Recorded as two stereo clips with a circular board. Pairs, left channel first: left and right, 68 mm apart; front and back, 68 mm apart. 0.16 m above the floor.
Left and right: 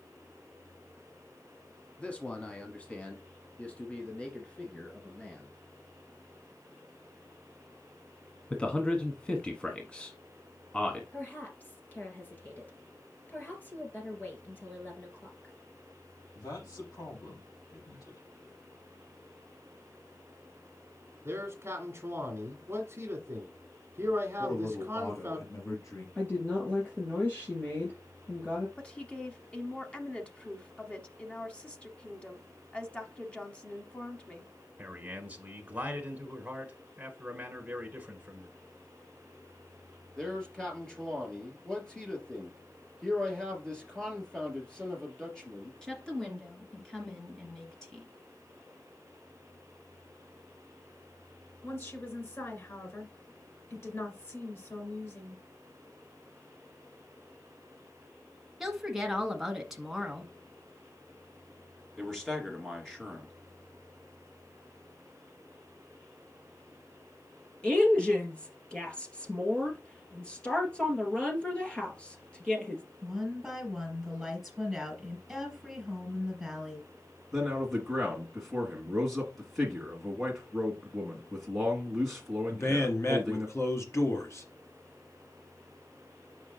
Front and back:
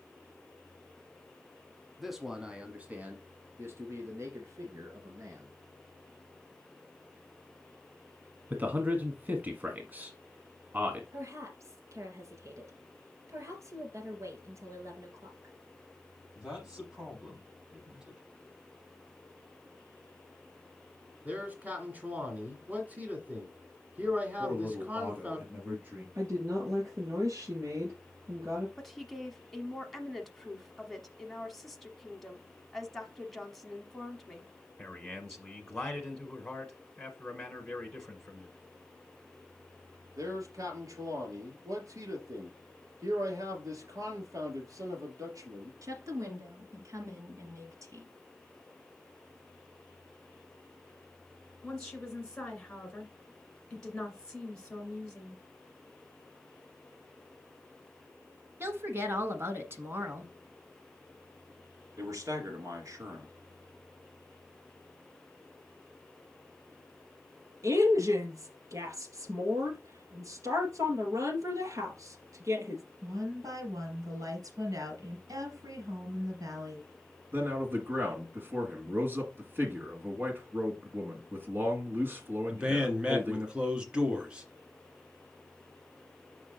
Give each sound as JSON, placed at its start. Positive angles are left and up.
{"t": 2.0, "sound": "a man speaking", "azimuth_deg": 90, "distance_m": 1.0}
{"t": 8.5, "sound": "a man speaking", "azimuth_deg": 145, "distance_m": 1.1}
{"t": 11.1, "sound": "a woman speaking", "azimuth_deg": 145, "distance_m": 3.0}
{"t": 16.4, "sound": "a man speaking", "azimuth_deg": 100, "distance_m": 5.5}
{"t": 21.2, "sound": "a man speaking", "azimuth_deg": -125, "distance_m": 2.0}
{"t": 24.4, "sound": "a man speaking", "azimuth_deg": 120, "distance_m": 3.0}
{"t": 26.1, "sound": "a woman speaking", "azimuth_deg": 145, "distance_m": 4.0}
{"t": 28.8, "sound": "a woman speaking", "azimuth_deg": 80, "distance_m": 1.1}
{"t": 34.8, "sound": "a man speaking", "azimuth_deg": -70, "distance_m": 1.1}
{"t": 40.2, "sound": "a man speaking", "azimuth_deg": 165, "distance_m": 3.0}
{"t": 45.8, "sound": "a woman speaking", "azimuth_deg": 170, "distance_m": 2.5}
{"t": 51.6, "sound": "a woman speaking", "azimuth_deg": 70, "distance_m": 2.0}
{"t": 58.6, "sound": "a woman speaking", "azimuth_deg": -175, "distance_m": 1.4}
{"t": 62.0, "sound": "a man speaking", "azimuth_deg": 170, "distance_m": 3.0}
{"t": 67.6, "sound": "a woman speaking", "azimuth_deg": 160, "distance_m": 2.5}
{"t": 73.0, "sound": "a woman speaking", "azimuth_deg": 180, "distance_m": 4.0}
{"t": 77.3, "sound": "a man speaking", "azimuth_deg": 180, "distance_m": 1.9}
{"t": 82.5, "sound": "a man speaking", "azimuth_deg": 110, "distance_m": 1.9}